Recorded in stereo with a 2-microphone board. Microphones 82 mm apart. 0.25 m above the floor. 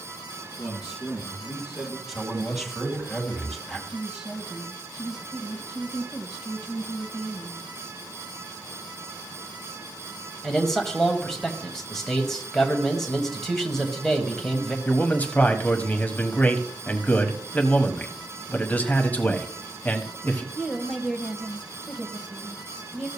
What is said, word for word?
One spring. We said that someone wants further evidence after the sergeant. She was pretty. She was in pretty straight to the game. And in such long perspectives, the states, governments, and institutions of today became victims. Your woman's pride towards me has been great and good and womanly, but it has had its way. And if you... You, my dear Danton, forgive me.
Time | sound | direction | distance
0.6 | a man speaking | 10° right (ahead or behind) | 3.5 m
2.1 | a man speaking | centre (ahead or behind) | 2 m
3.9 | a woman speaking | 10° right (ahead or behind) | 1.5 m
10.4 | a man speaking | 5° left (ahead or behind) | 1.3 m
14.8 | a man speaking | 20° left (ahead or behind) | 1.3 m
20.5 | a woman speaking | 5° right (ahead or behind) | 1.5 m